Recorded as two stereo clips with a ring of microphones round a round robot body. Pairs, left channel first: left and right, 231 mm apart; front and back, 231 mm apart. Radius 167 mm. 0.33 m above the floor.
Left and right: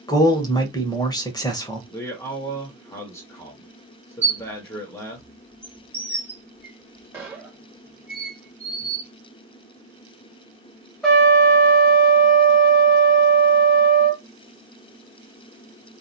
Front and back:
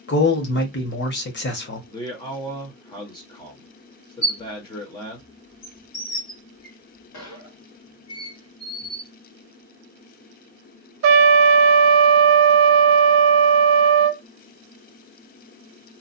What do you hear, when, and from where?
0.1 s a man speaking: 20° left, 1.4 m
1.9 s a man speaking: 35° left, 1.4 m
4.2 s a squeak: 10° right, 1.6 m
11.0 s a trumpet: 175° left, 0.5 m